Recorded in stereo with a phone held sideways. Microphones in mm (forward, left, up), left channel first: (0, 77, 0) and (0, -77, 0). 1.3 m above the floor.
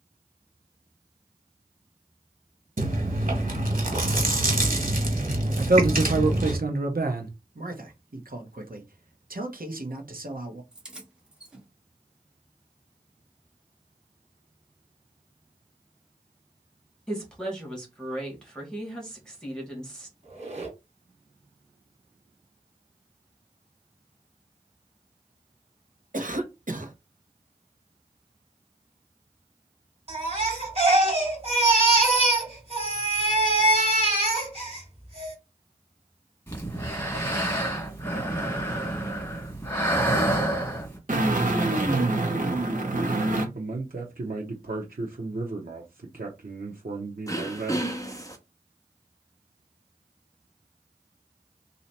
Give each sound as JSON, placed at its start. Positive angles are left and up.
{"t": 2.8, "sound": "chewing", "side_deg": -65, "distance_m": 1.6}
{"t": 5.6, "sound": "a man speaking", "side_deg": -75, "distance_m": 0.9}
{"t": 7.5, "sound": "a man speaking", "side_deg": -70, "distance_m": 1.1}
{"t": 10.7, "sound": "keys jangling", "side_deg": -5, "distance_m": 1.3}
{"t": 17.1, "sound": "a woman speaking", "side_deg": 5, "distance_m": 1.8}
{"t": 20.2, "sound": "a squeak", "side_deg": -45, "distance_m": 2.5}
{"t": 26.1, "sound": "a cough", "side_deg": -60, "distance_m": 1.2}
{"t": 30.1, "sound": "a baby crying", "side_deg": -40, "distance_m": 2.5}
{"t": 36.5, "sound": "breathing", "side_deg": 15, "distance_m": 1.8}
{"t": 41.1, "sound": "a drill", "side_deg": -60, "distance_m": 1.3}
{"t": 43.5, "sound": "a man speaking", "side_deg": -70, "distance_m": 0.8}
{"t": 47.3, "sound": "throat clearing", "side_deg": 20, "distance_m": 0.7}